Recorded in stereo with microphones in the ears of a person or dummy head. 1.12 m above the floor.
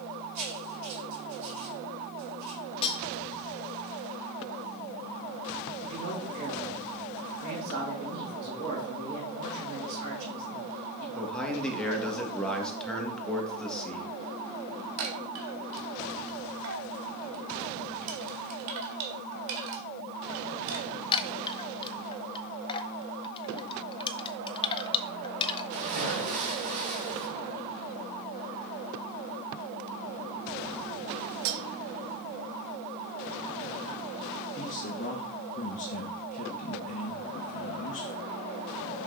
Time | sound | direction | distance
0.3 | writing | 85° right | 5 m
2.8 | cutlery clinking | 35° left (ahead or behind) | 1.2 m
5.8 | a man speaking | 75° right (ahead or behind) | 4.5 m
11.2 | a man speaking | 5° left (ahead or behind) | 2.0 m
15.0 | a chime | 80° right | 2 m
21.1 | a chime | 30° left (ahead or behind) | 0.8 m
25.7 | a splash | 70° right (ahead or behind) | 4.5 m
31.4 | cutlery clinking | 55° right (ahead or behind) | 0.6 m
34.5 | a man speaking | 35° left (ahead or behind) | 1.2 m